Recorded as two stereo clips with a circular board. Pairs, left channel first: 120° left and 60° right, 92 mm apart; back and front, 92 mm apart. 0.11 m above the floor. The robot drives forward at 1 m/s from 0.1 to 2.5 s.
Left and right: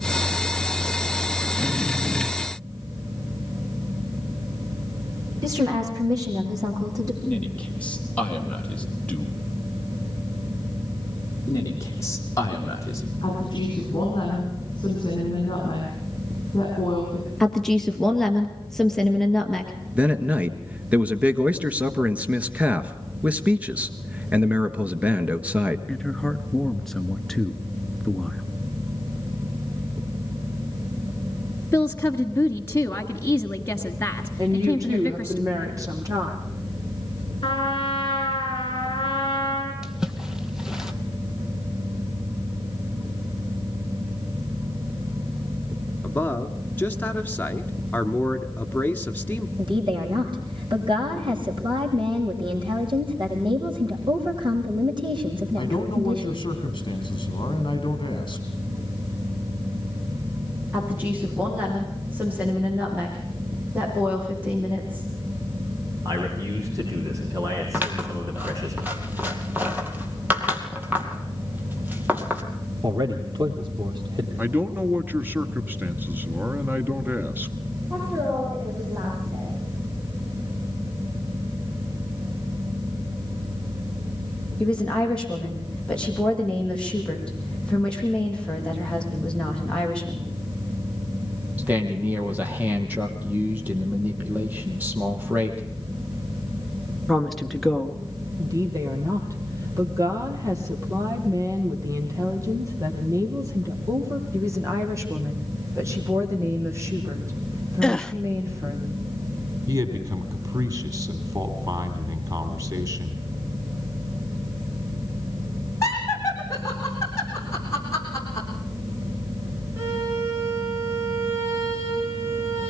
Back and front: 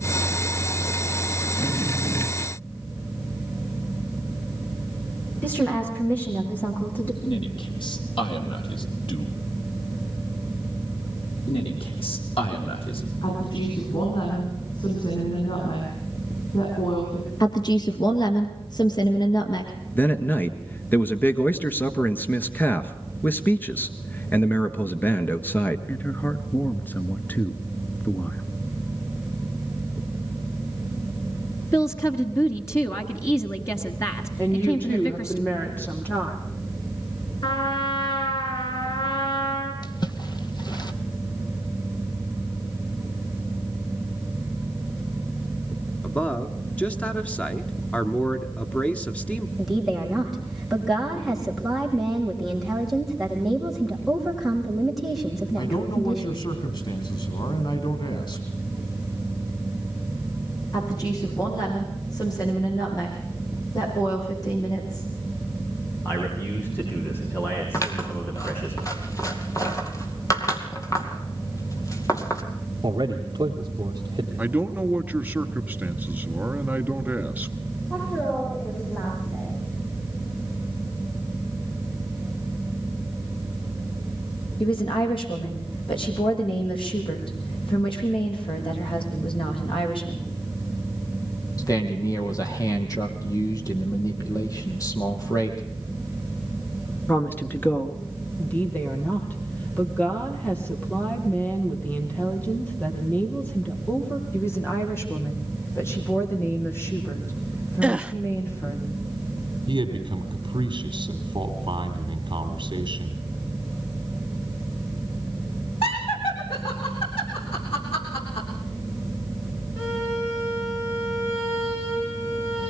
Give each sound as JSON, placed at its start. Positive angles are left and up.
{"t": 5.4, "sound": "a woman speaking", "azimuth_deg": -110, "distance_m": 6.0}
{"t": 7.2, "sound": "a man speaking", "azimuth_deg": -165, "distance_m": 4.0}
{"t": 11.5, "sound": "a man speaking", "azimuth_deg": 175, "distance_m": 4.5}
{"t": 13.2, "sound": "a woman speaking", "azimuth_deg": 155, "distance_m": 8.5}
{"t": 17.4, "sound": "a woman speaking", "azimuth_deg": -155, "distance_m": 1.9}
{"t": 19.9, "sound": "a man speaking", "azimuth_deg": -125, "distance_m": 1.4}
{"t": 25.9, "sound": "a man speaking", "azimuth_deg": -160, "distance_m": 1.1}
{"t": 31.7, "sound": "a woman speaking", "azimuth_deg": 160, "distance_m": 1.2}
{"t": 34.4, "sound": "a woman speaking", "azimuth_deg": -110, "distance_m": 5.5}
{"t": 37.4, "sound": "a trumpet", "azimuth_deg": 150, "distance_m": 5.0}
{"t": 39.8, "sound": "a splash", "azimuth_deg": -145, "distance_m": 1.5}
{"t": 46.0, "sound": "a man speaking", "azimuth_deg": 140, "distance_m": 1.2}
{"t": 49.6, "sound": "a woman speaking", "azimuth_deg": -90, "distance_m": 5.5}
{"t": 55.6, "sound": "a man speaking", "azimuth_deg": 150, "distance_m": 4.5}
{"t": 60.7, "sound": "a woman speaking", "azimuth_deg": -130, "distance_m": 9.0}
{"t": 66.0, "sound": "a man speaking", "azimuth_deg": -115, "distance_m": 7.5}
{"t": 67.7, "sound": "scissors", "azimuth_deg": -130, "distance_m": 2.5}
{"t": 72.8, "sound": "a man speaking", "azimuth_deg": -40, "distance_m": 2.5}
{"t": 74.4, "sound": "a man speaking", "azimuth_deg": -40, "distance_m": 1.1}
{"t": 77.9, "sound": "a woman speaking", "azimuth_deg": -115, "distance_m": 10.0}
{"t": 84.6, "sound": "a woman speaking", "azimuth_deg": -160, "distance_m": 5.5}
{"t": 91.6, "sound": "a man speaking", "azimuth_deg": -130, "distance_m": 3.0}
{"t": 97.1, "sound": "a woman speaking", "azimuth_deg": -155, "distance_m": 1.5}
{"t": 98.4, "sound": "a woman speaking", "azimuth_deg": -110, "distance_m": 3.5}
{"t": 104.3, "sound": "a woman speaking", "azimuth_deg": -120, "distance_m": 4.0}
{"t": 107.8, "sound": "a gasp", "azimuth_deg": 55, "distance_m": 0.5}
{"t": 109.7, "sound": "a man speaking", "azimuth_deg": -20, "distance_m": 3.5}
{"t": 115.8, "sound": "laughter", "azimuth_deg": 175, "distance_m": 7.5}
{"t": 119.8, "sound": "a violin", "azimuth_deg": -125, "distance_m": 7.0}